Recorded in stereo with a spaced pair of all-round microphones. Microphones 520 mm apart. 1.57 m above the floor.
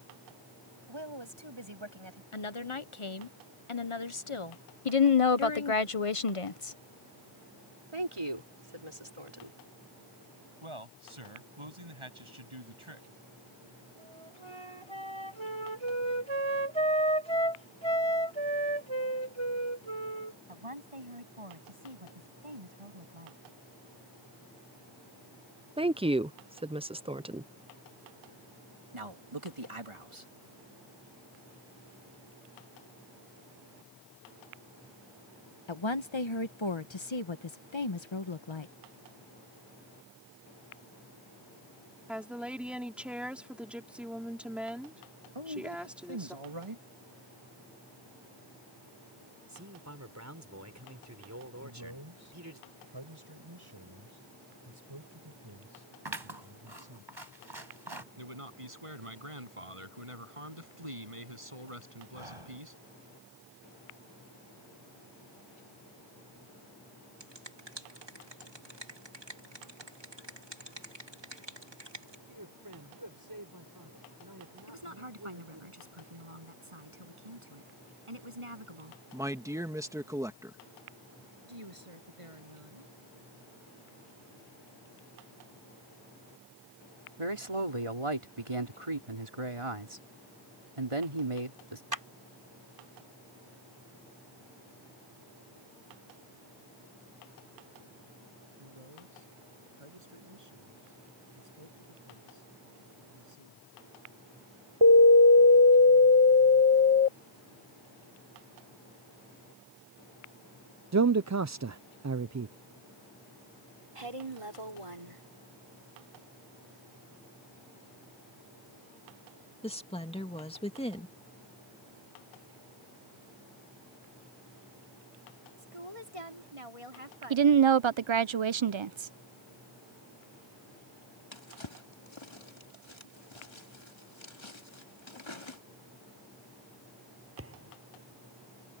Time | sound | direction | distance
0.9 | a woman speaking | 50° right (ahead or behind) | ?
2.3 | a woman speaking | 70° left (ahead or behind) | ?
4.8 | a woman speaking | 85° left | ?
7.9 | a woman speaking | 70° right (ahead or behind) | ?
10.6 | a man speaking | 70° right (ahead or behind) | ?
14.0 | a flute | 60° right (ahead or behind) | ?
20.5 | a woman speaking | 85° right | ?
25.8 | a woman speaking | 10° right (ahead or behind) | ?
28.9 | a man speaking | 70° right (ahead or behind) | ?
35.7 | a woman speaking | 60° left (ahead or behind) | ?
42.1 | a woman speaking | centre (ahead or behind) | ?
45.4 | a man speaking | 70° right (ahead or behind) | ?
49.5 | a man speaking | 30° right (ahead or behind) | ?
51.6 | a man speaking | 45° right (ahead or behind) | ?
56.0 | scissors | 55° right (ahead or behind) | ?
58.1 | a man speaking | 85° right | ?
62.1 | breathing | 65° right (ahead or behind) | ?
67.2 | a finger snap | 55° right (ahead or behind) | ?
72.3 | a man speaking | 40° right (ahead or behind) | ?
74.7 | a woman speaking | 70° right (ahead or behind) | ?
79.1 | a man speaking | 5° right (ahead or behind) | ?
81.4 | a woman speaking | 85° right | ?
87.2 | a man speaking | 80° right | ?
91.9 | a clap | 45° right (ahead or behind) | ?
98.6 | a man speaking | 80° right | ?
104.8 | an alarm | 70° right (ahead or behind) | ?
110.9 | a man speaking | 35° right (ahead or behind) | ?
114.0 | a woman speaking | 80° right | ?
119.6 | a woman speaking | 10° left (ahead or behind) | ?
125.6 | a woman speaking | 85° right | ?
127.3 | a woman speaking | 65° right (ahead or behind) | ?
131.3 | a drawer | 60° left (ahead or behind) | ?
137.4 | a thud | 25° right (ahead or behind) | ?